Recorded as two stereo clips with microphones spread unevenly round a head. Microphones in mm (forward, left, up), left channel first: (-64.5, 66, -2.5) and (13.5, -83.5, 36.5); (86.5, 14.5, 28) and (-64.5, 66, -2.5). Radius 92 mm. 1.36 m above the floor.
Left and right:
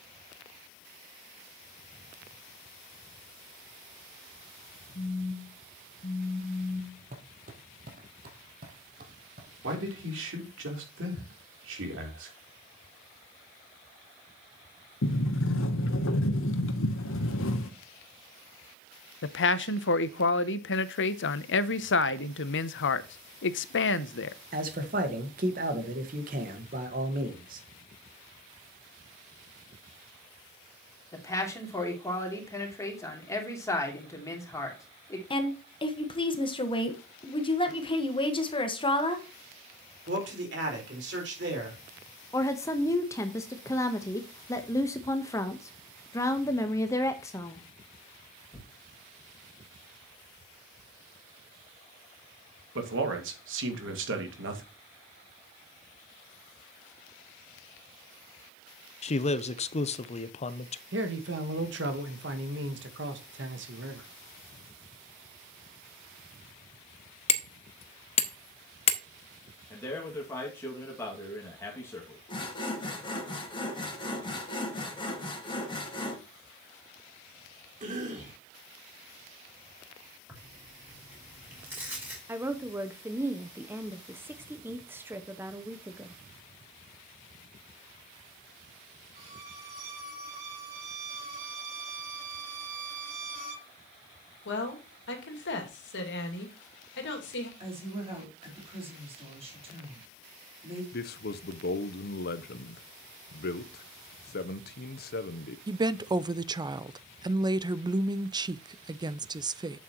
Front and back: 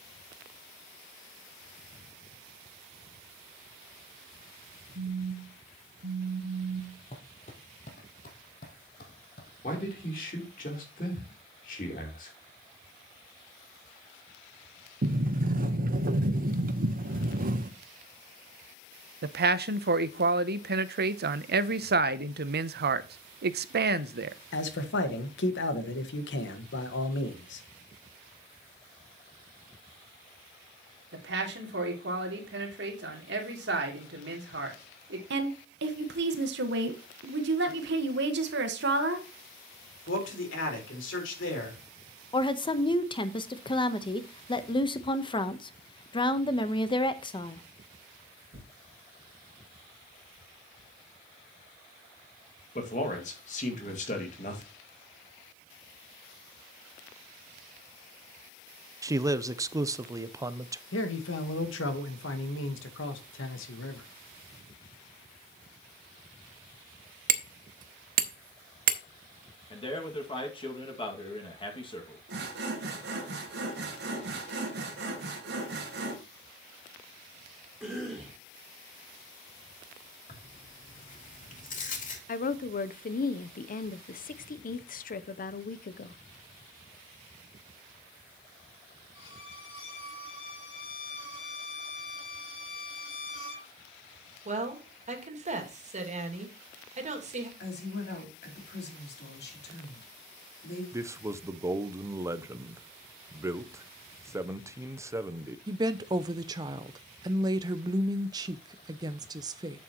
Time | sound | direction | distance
5.0 | a phone buzzing | 175° left | 4 m
7.1 | footsteps | 55° right | 2 m
9.6 | a man speaking | 70° right | 3.5 m
15.0 | a sliding door | 125° left | 0.9 m
19.2 | a man speaking | 135° left | 0.7 m
24.5 | a man speaking | 15° right | 1.6 m
31.1 | a man speaking | 170° right | 3 m
35.3 | a woman speaking | 175° left | 1.4 m
40.1 | a man speaking | 30° right | 4.5 m
42.3 | a woman speaking | 40° left | 1.0 m
48.5 | tearing paper | 165° right | 3 m
52.8 | a man speaking | 75° right | 2 m
59.0 | a man speaking | 110° left | 0.7 m
60.9 | a man speaking | 30° right | 1.5 m
67.3 | hammering | 170° left | 0.9 m
69.7 | a man speaking | 40° left | 2 m
72.3 | sawing | straight behind | 2.5 m
77.8 | a cough | 110° right | 4 m
80.3 | tearing paper | 20° left | 3 m
82.3 | a woman speaking | 20° left | 0.7 m
89.1 | a violin | 25° right | 5 m
94.5 | a woman speaking | 120° left | 2.5 m
97.6 | a woman speaking | straight ahead | 4 m
100.9 | a man speaking | 90° left | 0.8 m
105.7 | a woman speaking | 135° right | 0.5 m